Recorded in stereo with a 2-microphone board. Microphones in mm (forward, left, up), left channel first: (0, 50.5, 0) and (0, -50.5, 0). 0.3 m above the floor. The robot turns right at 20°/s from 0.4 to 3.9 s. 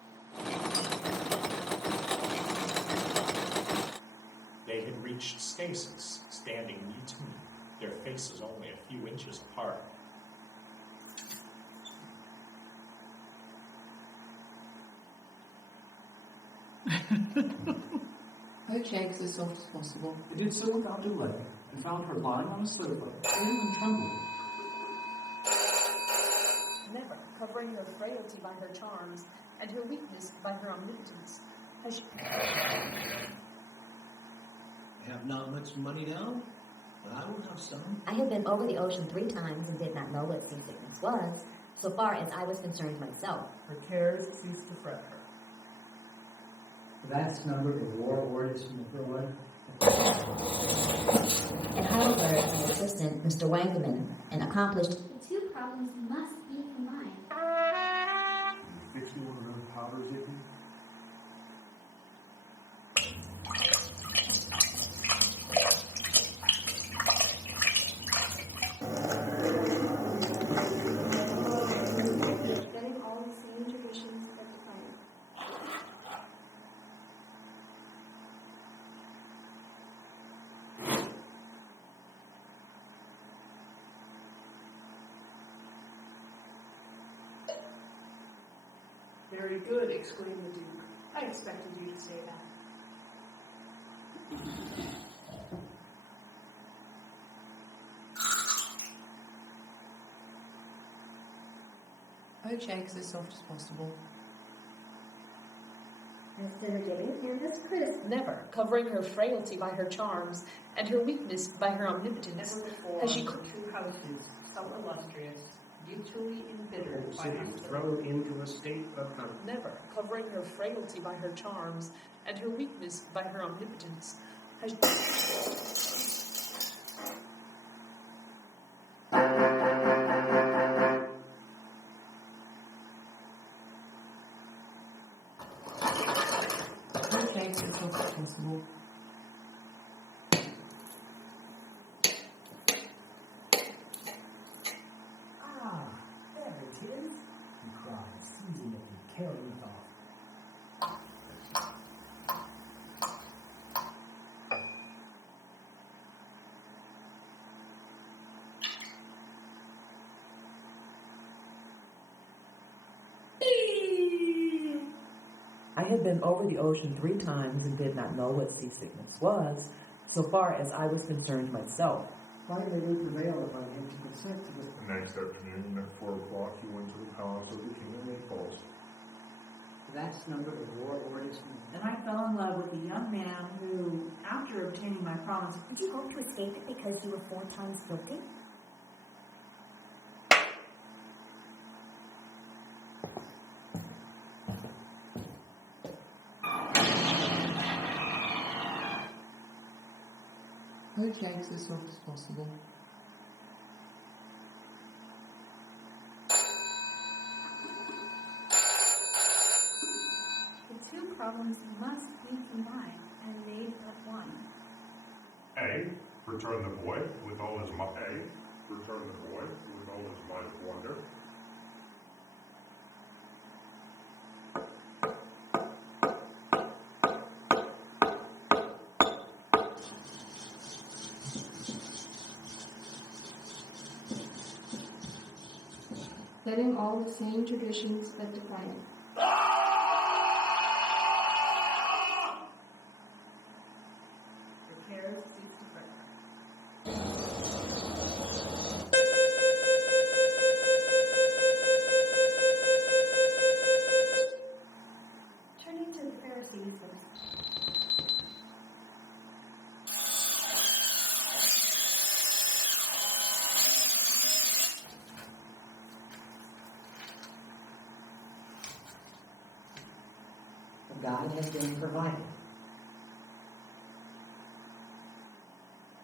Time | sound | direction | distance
0.7 | a clink | 45° left (ahead or behind) | 1.1 m
4.7 | a man speaking | 5° left (ahead or behind) | 2 m
11.0 | keys jangling | 10° left (ahead or behind) | 2 m
16.9 | a giggle | 10° right (ahead or behind) | 0.6 m
18.7 | a woman speaking | 50° left (ahead or behind) | 3.5 m
20.3 | a man speaking | 50° left (ahead or behind) | 2.5 m
23.2 | a phone ringing | 80° left | 4 m
26.9 | a woman speaking | 35° left (ahead or behind) | 1.0 m
32.1 | a sliding door | 10° left (ahead or behind) | 1.0 m
35.0 | a man speaking | 70° left (ahead or behind) | 2.5 m
38.1 | a woman speaking | 10° right (ahead or behind) | 1.2 m
43.7 | a woman speaking | 25° right (ahead or behind) | 1.3 m
47.0 | a man speaking | 30° left (ahead or behind) | 3.5 m
49.8 | writing | 70° left (ahead or behind) | 1.5 m
51.8 | a woman speaking | 10° right (ahead or behind) | 1.4 m
55.1 | a woman speaking | 50° left (ahead or behind) | 2.5 m
57.3 | a trumpet | 30° right (ahead or behind) | 0.5 m
58.6 | a man speaking | 25° left (ahead or behind) | 2.5 m
63.0 | a splash | 20° left (ahead or behind) | 0.9 m
68.8 | chewing | 35° right (ahead or behind) | 0.6 m
72.7 | a woman speaking | 25° left (ahead or behind) | 4 m
75.3 | a zipper | 75° left (ahead or behind) | 1.7 m
80.8 | a whoosh | 20° right (ahead or behind) | 1.2 m
87.5 | a cowbell | 45° left (ahead or behind) | 1.3 m
89.3 | a woman speaking | 30° left (ahead or behind) | 4 m
94.1 | a drawer | 65° left (ahead or behind) | 2.5 m
98.2 | chewing | 30° left (ahead or behind) | 4 m
102.4 | a woman speaking | centre (ahead or behind) | 1.2 m
106.4 | a woman speaking | 60° left (ahead or behind) | 2.5 m
108.0 | a woman speaking | 10° left (ahead or behind) | 1.1 m
112.4 | a woman speaking | 15° right (ahead or behind) | 2.5 m
116.8 | a man speaking | 5° left (ahead or behind) | 2.5 m
119.4 | a woman speaking | 5° left (ahead or behind) | 0.9 m
124.8 | breaking glass | 30° left (ahead or behind) | 1.7 m
129.1 | a violin | 45° left (ahead or behind) | 1.2 m
135.4 | a drawer | 40° left (ahead or behind) | 1.2 m
137.1 | a woman speaking | 25° right (ahead or behind) | 1.8 m
140.3 | chopping | 60° right (ahead or behind) | 0.6 m
145.4 | a man speaking | 25° right (ahead or behind) | 1.3 m
150.8 | a running tap | 50° left (ahead or behind) | 1.2 m
154.5 | a piano | 40° left (ahead or behind) | 0.6 m
158.6 | dripping | 70° left (ahead or behind) | 3.5 m
163.4 | singing | 30° left (ahead or behind) | 4 m
165.8 | a woman speaking | 25° right (ahead or behind) | 0.9 m
172.5 | a man speaking | 60° left (ahead or behind) | 2.5 m
174.8 | a man speaking | 20° left (ahead or behind) | 1.1 m
179.9 | a man speaking | 10° left (ahead or behind) | 3 m
181.7 | a woman speaking | 20° left (ahead or behind) | 3.5 m
185.7 | a woman speaking | 20° right (ahead or behind) | 1.0 m
190.3 | a clap | 5° right (ahead or behind) | 0.8 m
193.0 | footsteps | 10° left (ahead or behind) | 0.6 m
196.4 | a door slam | 30° left (ahead or behind) | 2.5 m
200.9 | a woman speaking | 45° right (ahead or behind) | 2 m
206.3 | a phone ringing | 55° left (ahead or behind) | 1.1 m
210.7 | a woman speaking | 25° left (ahead or behind) | 1.4 m
215.6 | a man speaking | 30° left (ahead or behind) | 2.5 m
217.9 | a man speaking | 25° left (ahead or behind) | 3.5 m
224.6 | hammering | 25° right (ahead or behind) | 0.7 m
229.8 | scissors | 45° left (ahead or behind) | 2 m
236.4 | a woman speaking | 65° left (ahead or behind) | 3 m
239.2 | a scream | 60° left (ahead or behind) | 2 m
244.7 | a woman speaking | 15° left (ahead or behind) | 2.5 m
246.8 | a bird | 70° left (ahead or behind) | 3 m
248.9 | an alarm | 65° left (ahead or behind) | 2.5 m
255.6 | a woman speaking | 15° right (ahead or behind) | 2 m
257.1 | an alarm | 15° right (ahead or behind) | 0.8 m
259.9 | a drill | 70° left (ahead or behind) | 3 m
264.8 | crumpling | 10° right (ahead or behind) | 1.6 m
270.9 | a man speaking | 75° left (ahead or behind) | 4.5 m